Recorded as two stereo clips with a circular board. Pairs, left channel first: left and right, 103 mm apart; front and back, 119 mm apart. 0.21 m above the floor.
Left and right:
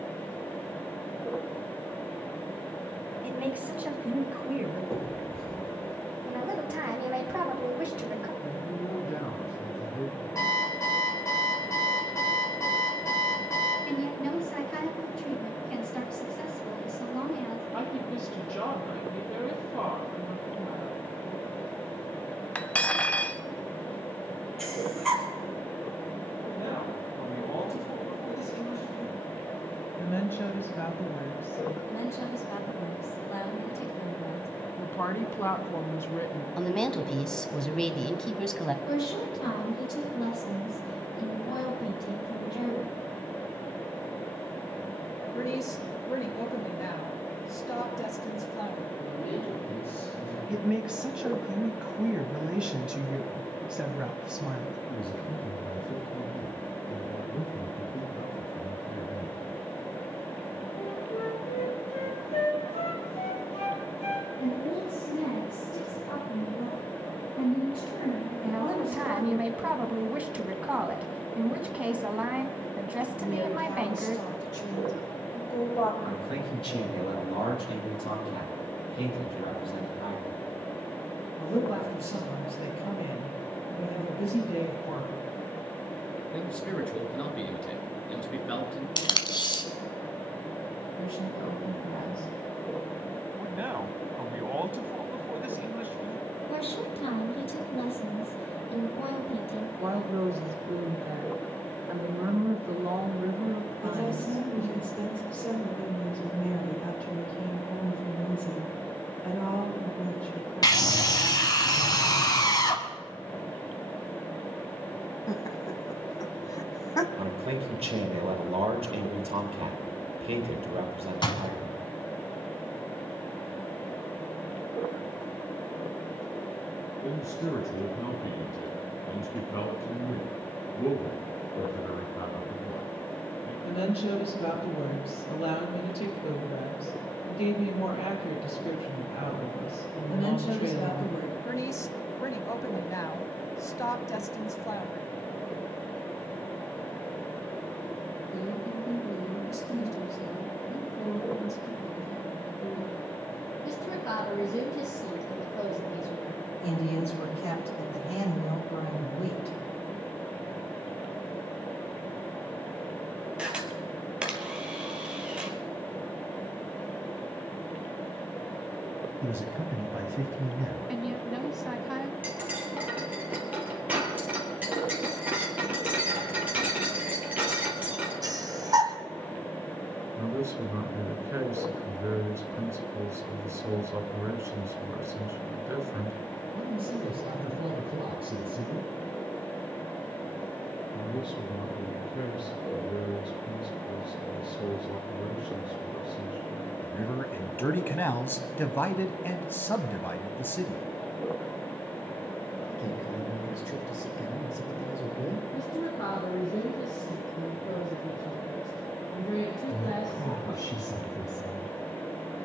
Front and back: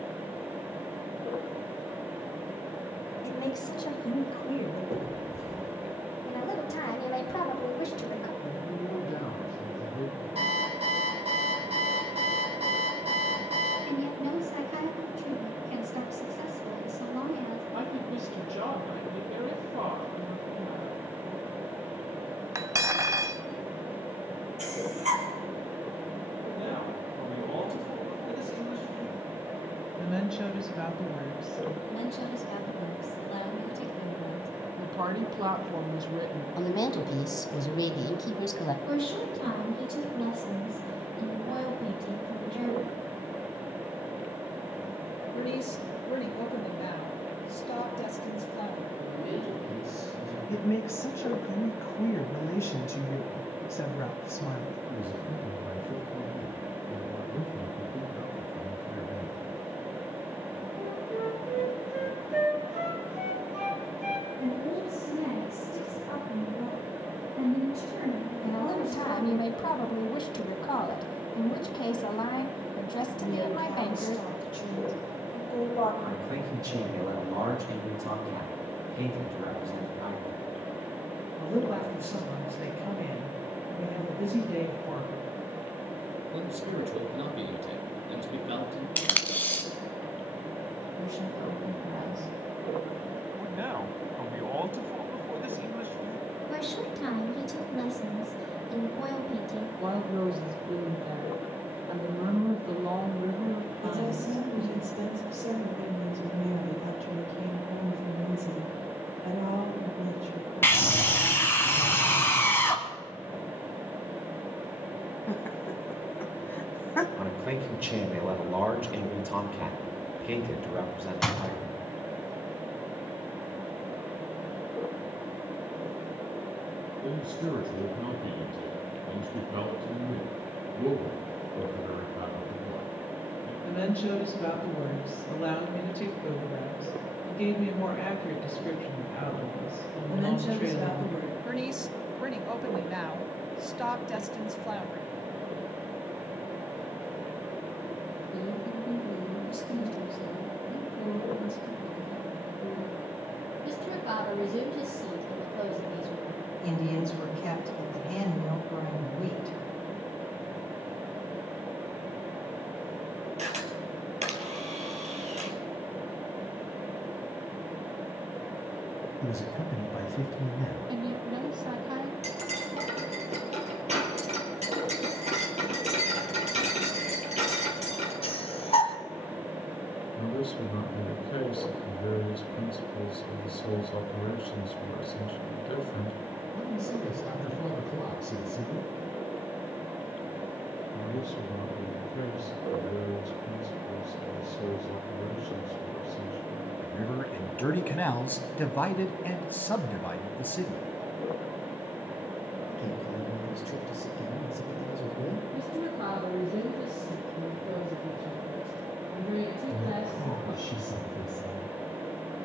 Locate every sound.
3.2 s a woman speaking: 30° right, 1.7 m; by 4.8 s 15° right, 2.5 m
4.9 s a finger snap: 170° left, 6.5 m
6.2 s a woman speaking: 30° right, 1.7 m
8.4 s a man speaking: 50° left, 2.5 m
10.3 s an alarm clock: 150° left, 5 m
13.9 s a woman speaking: 170° left, 4.5 m
17.7 s a woman speaking: 165° left, 6.5 m
22.6 s cutlery clinking: 150° left, 0.6 m
24.6 s breathing: 175° left, 4 m
26.4 s a man speaking: 150° left, 6 m
30.0 s a woman speaking: 105° left, 1.0 m
31.9 s a woman speaking: 30° left, 5.5 m
34.8 s a woman speaking: 145° left, 1.4 m
36.6 s a woman speaking: 10° left, 1.3 m
38.9 s a woman speaking: 130° left, 7.5 m
45.3 s a woman speaking: 35° left, 3.5 m
49.0 s a woman speaking: 160° left, 10 m
50.5 s a woman speaking: 20° right, 1.1 m
54.9 s a man speaking: 110° left, 2 m
60.8 s a flute: 95° left, 4.5 m
64.4 s a woman speaking: 120° left, 4.5 m
68.4 s a woman speaking: 20° right, 1.9 m
73.2 s a woman speaking: 45° left, 6.5 m
76.0 s a man speaking: 120° left, 7 m
81.4 s a man speaking: 110° left, 4.5 m
86.3 s a man speaking: 170° left, 2.5 m
89.0 s tape being pulled: 70° left, 1.2 m
91.0 s a woman speaking: 120° left, 5.5 m
93.4 s a man speaking: 135° right, 1.1 m
96.5 s a woman speaking: 90° left, 3 m
99.8 s a woman speaking: 150° right, 3.5 m
103.8 s a woman speaking: 165° left, 8.5 m
110.6 s a scream: 60° left, 2 m
115.3 s laughter: 65° left, 1.3 m
117.2 s a man speaking: 105° right, 4 m
121.2 s a door slam: 85° left, 1.6 m
127.0 s a man speaking: 140° left, 2 m
133.6 s a woman speaking: 75° left, 5 m
140.1 s a woman speaking: 110° left, 4 m
141.4 s a woman speaking: 100° left, 1.0 m
148.3 s a woman speaking: 35° left, 4.5 m
153.6 s a woman speaking: 145° left, 5 m
156.6 s a woman speaking: 80° left, 7 m
163.4 s a camera shutter: 170° right, 2.5 m
169.2 s a man speaking: 40° right, 1.2 m
170.9 s a woman speaking: 175° right, 1.2 m
172.2 s cutlery clinking: 165° right, 3.5 m
178.2 s breathing: 35° right, 2 m
180.2 s a man speaking: 30° right, 2 m
186.6 s a man speaking: 85° right, 3 m
190.9 s a man speaking: 55° left, 3 m
196.8 s a man speaking: 50° left, 1.0 m
202.7 s a man speaking: 30° left, 4.5 m
205.5 s a woman speaking: 140° left, 3 m
209.7 s a woman speaking: 45° left, 2 m